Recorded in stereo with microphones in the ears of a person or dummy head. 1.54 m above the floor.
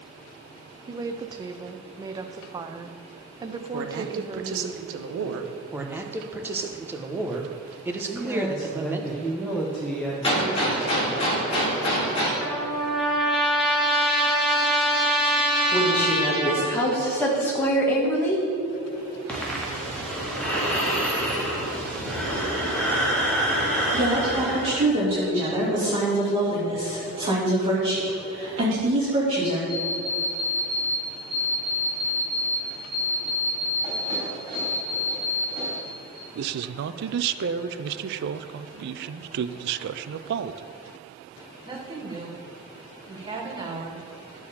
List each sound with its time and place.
0.9 s a woman speaking: 15° right (ahead or behind), 0.7 m
3.7 s a man speaking: 75° right (ahead or behind), 1.2 m
5.7 s a man speaking: 10° right (ahead or behind), 1.2 m
8.1 s a man speaking: 10° left (ahead or behind), 1.1 m
10.2 s a gunshot: 40° left (ahead or behind), 2 m
12.4 s a trumpet: 5° left (ahead or behind), 1.1 m
15.7 s a woman speaking: 20° left (ahead or behind), 1.5 m
19.3 s breathing: 15° left (ahead or behind), 1.6 m
23.9 s a woman speaking: 25° right (ahead or behind), 3.5 m
29.7 s an alarm clock: 20° right (ahead or behind), 4 m
36.4 s a man speaking: 65° right (ahead or behind), 0.5 m
41.6 s a woman speaking: 15° right (ahead or behind), 1.6 m